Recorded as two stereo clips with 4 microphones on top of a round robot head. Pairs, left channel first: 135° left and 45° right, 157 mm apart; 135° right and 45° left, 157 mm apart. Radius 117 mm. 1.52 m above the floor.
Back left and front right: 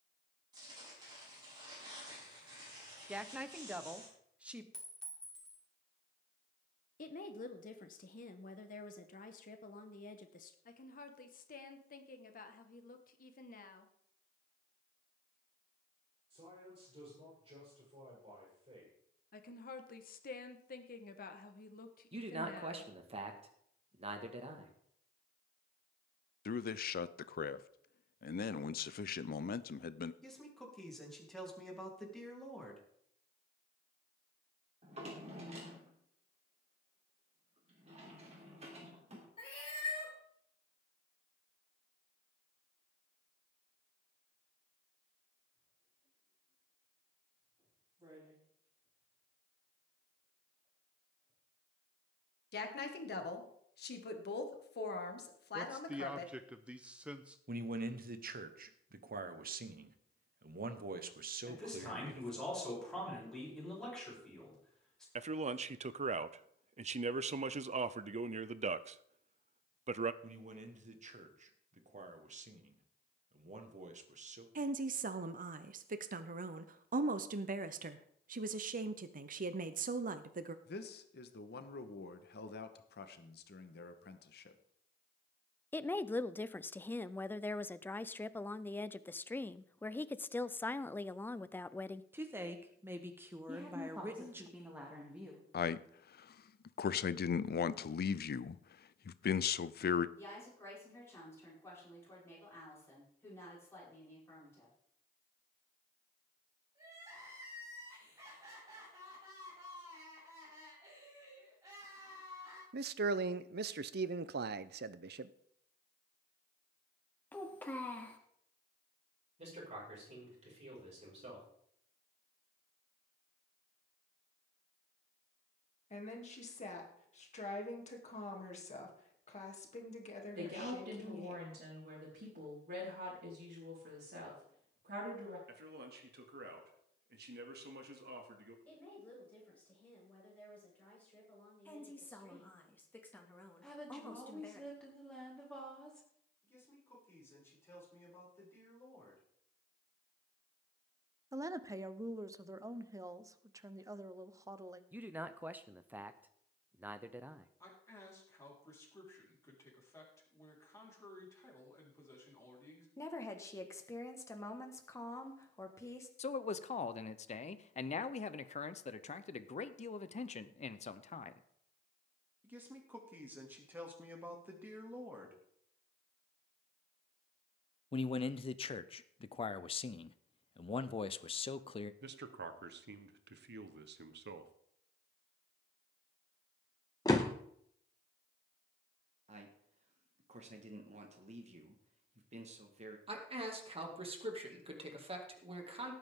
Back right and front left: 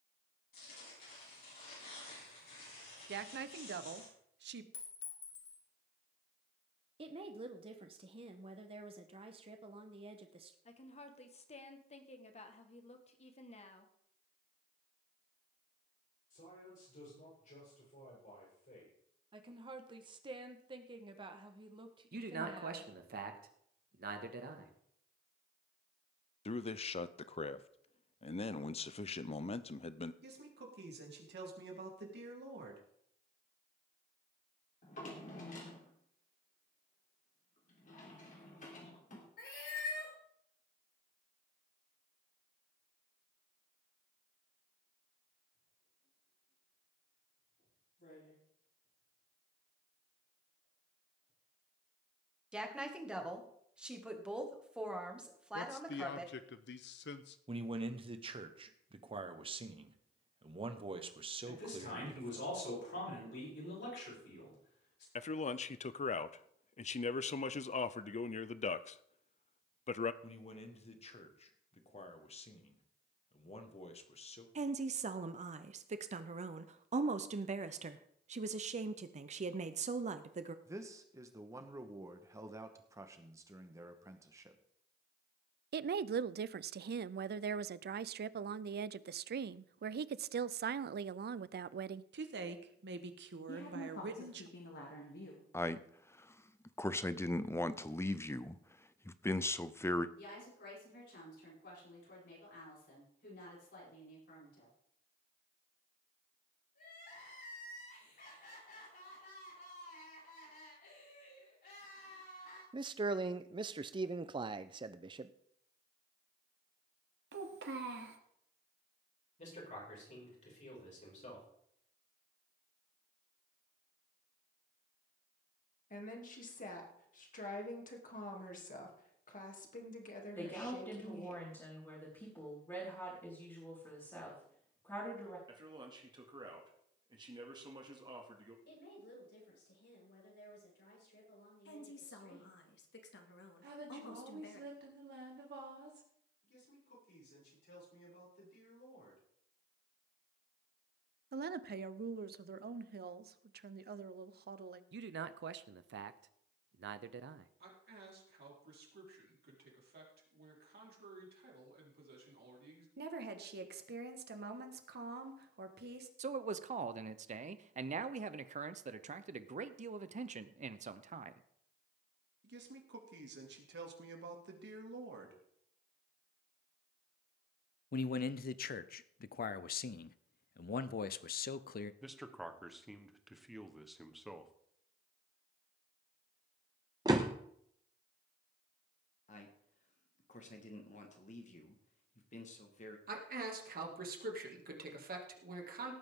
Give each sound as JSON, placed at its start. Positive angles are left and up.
{"t": 0.5, "sound": "tearing paper", "azimuth_deg": -105, "distance_m": 6.5}
{"t": 3.1, "sound": "a woman speaking", "azimuth_deg": 40, "distance_m": 0.9}
{"t": 4.7, "sound": "a clink", "azimuth_deg": -135, "distance_m": 2.0}
{"t": 7.0, "sound": "a woman speaking", "azimuth_deg": 100, "distance_m": 0.8}
{"t": 10.7, "sound": "a woman speaking", "azimuth_deg": 170, "distance_m": 1.5}
{"t": 16.3, "sound": "a man speaking", "azimuth_deg": -100, "distance_m": 8.0}
{"t": 19.3, "sound": "a woman speaking", "azimuth_deg": 105, "distance_m": 1.2}
{"t": 22.1, "sound": "a man speaking", "azimuth_deg": 10, "distance_m": 1.6}
{"t": 26.4, "sound": "a man speaking", "azimuth_deg": 170, "distance_m": 0.6}
{"t": 30.2, "sound": "a man speaking", "azimuth_deg": 50, "distance_m": 3.0}
{"t": 34.8, "sound": "a drawer", "azimuth_deg": -95, "distance_m": 3.0}
{"t": 39.4, "sound": "a cat meowing", "azimuth_deg": -165, "distance_m": 3.5}
{"t": 45.5, "sound": "writing", "azimuth_deg": -110, "distance_m": 8.0}
{"t": 52.5, "sound": "a woman speaking", "azimuth_deg": 125, "distance_m": 1.9}
{"t": 55.5, "sound": "a man speaking", "azimuth_deg": -125, "distance_m": 0.6}
{"t": 57.5, "sound": "a man speaking", "azimuth_deg": -15, "distance_m": 1.2}
{"t": 61.5, "sound": "a man speaking", "azimuth_deg": -135, "distance_m": 9.0}
{"t": 65.2, "sound": "a man speaking", "azimuth_deg": -90, "distance_m": 0.5}
{"t": 70.2, "sound": "a man speaking", "azimuth_deg": -85, "distance_m": 1.5}
{"t": 74.5, "sound": "a woman speaking", "azimuth_deg": -5, "distance_m": 0.6}
{"t": 80.7, "sound": "a man speaking", "azimuth_deg": 115, "distance_m": 1.1}
{"t": 85.7, "sound": "a woman speaking", "azimuth_deg": 60, "distance_m": 0.5}
{"t": 92.1, "sound": "a woman speaking", "azimuth_deg": 35, "distance_m": 1.3}
{"t": 93.5, "sound": "a woman speaking", "azimuth_deg": -125, "distance_m": 1.9}
{"t": 95.5, "sound": "a man speaking", "azimuth_deg": 150, "distance_m": 0.5}
{"t": 100.2, "sound": "a woman speaking", "azimuth_deg": -150, "distance_m": 8.5}
{"t": 106.8, "sound": "crying", "azimuth_deg": -110, "distance_m": 9.0}
{"t": 112.7, "sound": "a man speaking", "azimuth_deg": -20, "distance_m": 0.5}
{"t": 117.3, "sound": "a child speaking", "azimuth_deg": 60, "distance_m": 1.7}
{"t": 119.4, "sound": "a man speaking", "azimuth_deg": -90, "distance_m": 5.5}
{"t": 125.9, "sound": "a woman speaking", "azimuth_deg": -175, "distance_m": 2.5}
{"t": 130.3, "sound": "a woman speaking", "azimuth_deg": -65, "distance_m": 4.5}
{"t": 135.5, "sound": "a man speaking", "azimuth_deg": -20, "distance_m": 2.0}
{"t": 138.7, "sound": "a woman speaking", "azimuth_deg": -140, "distance_m": 9.5}
{"t": 141.7, "sound": "a woman speaking", "azimuth_deg": -145, "distance_m": 2.0}
{"t": 143.6, "sound": "a woman speaking", "azimuth_deg": 55, "distance_m": 2.0}
{"t": 146.4, "sound": "a man speaking", "azimuth_deg": -145, "distance_m": 6.5}
{"t": 151.3, "sound": "a woman speaking", "azimuth_deg": 30, "distance_m": 0.8}
{"t": 154.9, "sound": "a man speaking", "azimuth_deg": 35, "distance_m": 0.5}
{"t": 157.6, "sound": "a man speaking", "azimuth_deg": 65, "distance_m": 4.0}
{"t": 163.0, "sound": "a woman speaking", "azimuth_deg": 65, "distance_m": 1.5}
{"t": 166.2, "sound": "a man speaking", "azimuth_deg": 90, "distance_m": 0.7}
{"t": 172.4, "sound": "a man speaking", "azimuth_deg": 35, "distance_m": 2.5}
{"t": 177.9, "sound": "a man speaking", "azimuth_deg": -165, "distance_m": 0.5}
{"t": 182.0, "sound": "a man speaking", "azimuth_deg": -45, "distance_m": 1.0}
{"t": 187.1, "sound": "a door slam", "azimuth_deg": 90, "distance_m": 0.7}
{"t": 189.3, "sound": "a man speaking", "azimuth_deg": -90, "distance_m": 1.5}
{"t": 193.1, "sound": "a man speaking", "azimuth_deg": 15, "distance_m": 2.0}